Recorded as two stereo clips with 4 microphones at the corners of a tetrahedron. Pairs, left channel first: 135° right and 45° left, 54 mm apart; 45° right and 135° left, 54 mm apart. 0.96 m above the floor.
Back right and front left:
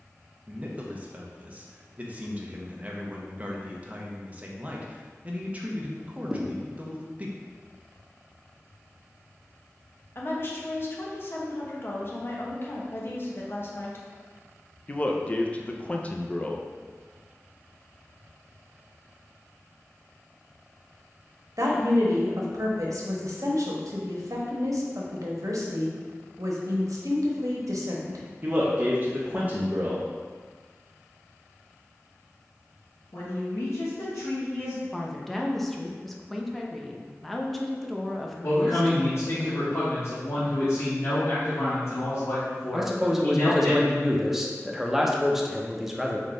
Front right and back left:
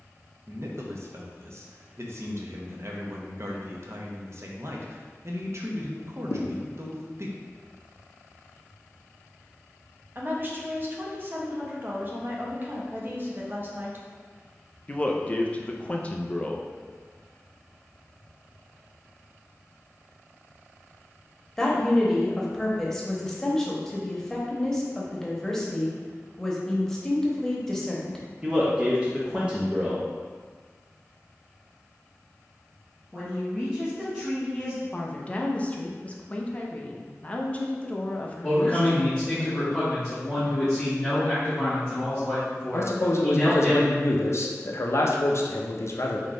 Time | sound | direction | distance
0.5 | a man speaking | 105° left | 0.8 m
6.3 | a thud | 45° right | 0.7 m
10.2 | a woman speaking | 175° right | 0.9 m
14.9 | a man speaking | 90° right | 0.5 m
21.6 | a woman speaking | 35° left | 1.0 m
28.4 | a man speaking | 80° left | 0.6 m
33.1 | a woman speaking | 145° right | 1.2 m
34.9 | a woman speaking | 55° right | 0.6 m
38.4 | a man speaking | 130° right | 1.6 m
42.7 | a man speaking | 40° right | 0.6 m